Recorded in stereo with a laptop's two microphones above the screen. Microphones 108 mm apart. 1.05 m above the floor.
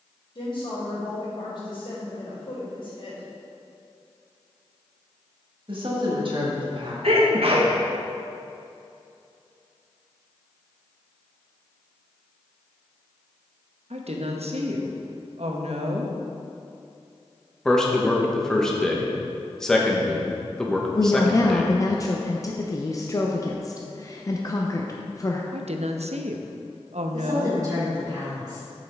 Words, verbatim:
Jim saw the revolving arms descend within a foot of his head. The Sultan returned with the packet. I did not see you. Oh, no? First, the work of the first day. Secondly, the work of the We second day. We are now the natural antipathy you strove against, and conquered, for... I did not see you. Oh, no? The Sultan returned to the palace.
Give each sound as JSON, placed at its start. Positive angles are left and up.
{"t": 0.3, "sound": "a woman speaking", "side_deg": 55, "distance_m": 2.5}
{"t": 5.7, "sound": "a woman speaking", "side_deg": -50, "distance_m": 1.5}
{"t": 7.0, "sound": "a sneeze", "side_deg": -60, "distance_m": 1.0}
{"t": 13.9, "sound": "a woman speaking", "side_deg": -70, "distance_m": 1.0}
{"t": 17.6, "sound": "a man speaking", "side_deg": 5, "distance_m": 1.3}
{"t": 20.9, "sound": "a woman speaking", "side_deg": 30, "distance_m": 0.6}
{"t": 25.5, "sound": "a woman speaking", "side_deg": -80, "distance_m": 0.6}
{"t": 27.1, "sound": "a woman speaking", "side_deg": -30, "distance_m": 1.9}